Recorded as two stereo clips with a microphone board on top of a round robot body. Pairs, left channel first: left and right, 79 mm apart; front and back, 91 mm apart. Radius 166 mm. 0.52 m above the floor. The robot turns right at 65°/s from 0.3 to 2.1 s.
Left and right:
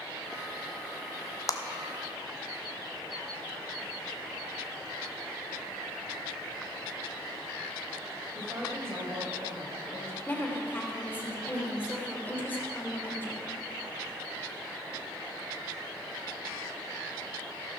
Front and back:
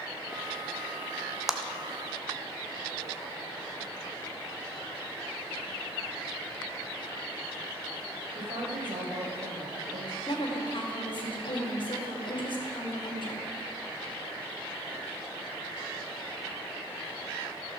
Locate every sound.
1.5 s a clap: 95° left, 1.1 m; by 1.6 s 100° left, 1.1 m
8.3 s a woman speaking: 150° right, 3 m
10.3 s a woman speaking: 25° left, 3 m